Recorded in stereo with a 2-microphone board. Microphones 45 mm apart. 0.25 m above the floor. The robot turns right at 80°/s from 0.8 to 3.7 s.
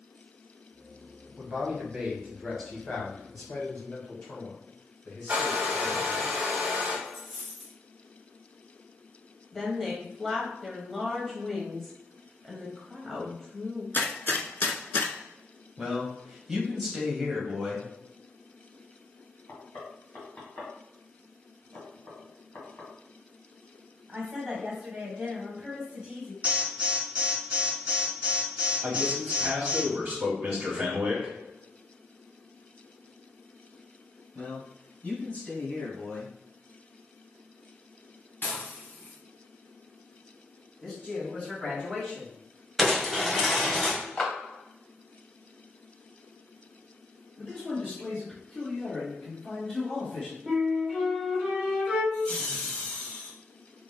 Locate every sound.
1.4 s a man speaking: 80° right, 1.2 m; by 6.3 s 105° left, 1.2 m
5.3 s a hair dryer: 35° right (ahead or behind), 1.0 m
7.1 s a dropped coin: 5° left (ahead or behind), 1.2 m
9.5 s a woman speaking: 5° left (ahead or behind), 1.0 m
13.9 s a gunshot: 45° left (ahead or behind), 0.5 m
15.8 s a man speaking: 10° right (ahead or behind), 1.0 m
19.5 s knocking: 40° left (ahead or behind), 1.6 m
24.1 s a woman speaking: 25° right (ahead or behind), 1.5 m
26.4 s an alarm: 25° right (ahead or behind), 1.5 m
28.8 s a man speaking: 35° right (ahead or behind), 1.2 m
34.4 s a man speaking: 35° left (ahead or behind), 1.3 m
38.4 s dishes clattering: 45° left (ahead or behind), 1.0 m
40.8 s a man speaking: 30° left (ahead or behind), 1.6 m
42.8 s crumpling: 5° left (ahead or behind), 1.2 m
44.2 s a clap: 20° left (ahead or behind), 0.8 m
47.4 s a man speaking: 20° left (ahead or behind), 1.7 m
50.5 s a flute: 10° right (ahead or behind), 1.2 m
52.1 s laughter: 25° left (ahead or behind), 1.0 m